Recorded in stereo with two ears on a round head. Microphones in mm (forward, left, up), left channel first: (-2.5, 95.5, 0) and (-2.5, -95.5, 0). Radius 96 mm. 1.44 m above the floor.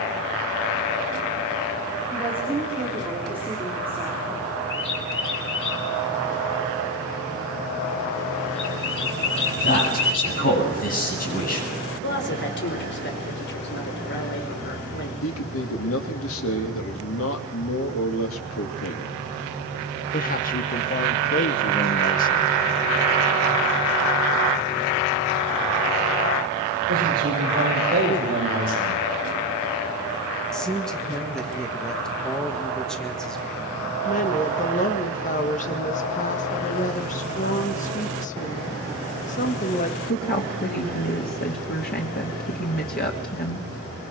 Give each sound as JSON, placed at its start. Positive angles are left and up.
{"t": 2.1, "sound": "a woman speaking", "side_deg": -10, "distance_m": 4.0}
{"t": 4.7, "sound": "a bird", "side_deg": 55, "distance_m": 5.5}
{"t": 9.6, "sound": "a man speaking", "side_deg": 40, "distance_m": 8.5}
{"t": 12.0, "sound": "a woman speaking", "side_deg": 55, "distance_m": 4.5}
{"t": 15.2, "sound": "a man speaking", "side_deg": 70, "distance_m": 2.5}
{"t": 20.1, "sound": "a man speaking", "side_deg": 40, "distance_m": 1.0}
{"t": 26.9, "sound": "a man speaking", "side_deg": -40, "distance_m": 8.0}
{"t": 30.5, "sound": "a man speaking", "side_deg": 5, "distance_m": 2.0}
{"t": 34.0, "sound": "a woman speaking", "side_deg": 35, "distance_m": 1.9}
{"t": 40.1, "sound": "a woman speaking", "side_deg": 45, "distance_m": 2.5}